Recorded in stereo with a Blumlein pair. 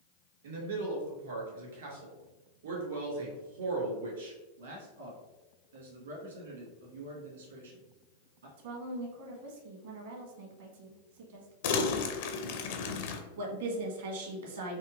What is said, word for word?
In the middle of the park is a castle, where dwells a horrible witch. Last autumn, as the representative of your administration, swallowing a quart of whiskey when a rattlesnake bites you, suggest. What business has she beside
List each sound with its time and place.
0.4 s a man speaking: 65° right, 1.8 m
4.6 s a man speaking: 65° right, 1.7 m
8.6 s a woman speaking: 60° right, 1.4 m
11.6 s crumpling: 55° left, 0.6 m
13.4 s a woman speaking: 60° right, 1.3 m